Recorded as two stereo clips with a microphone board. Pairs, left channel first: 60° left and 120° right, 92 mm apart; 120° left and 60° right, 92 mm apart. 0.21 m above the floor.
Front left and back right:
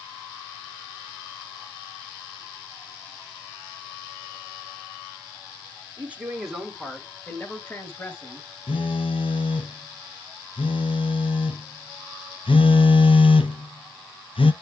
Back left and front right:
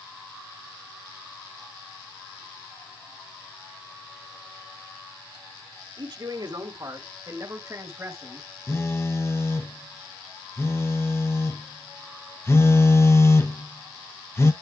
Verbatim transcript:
Each doing his own part and never transgressing.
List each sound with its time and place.
6.0 s a man speaking: 55° right, 1.5 m; by 8.5 s 10° left, 3 m
8.7 s a phone buzzing: 60° left, 0.7 m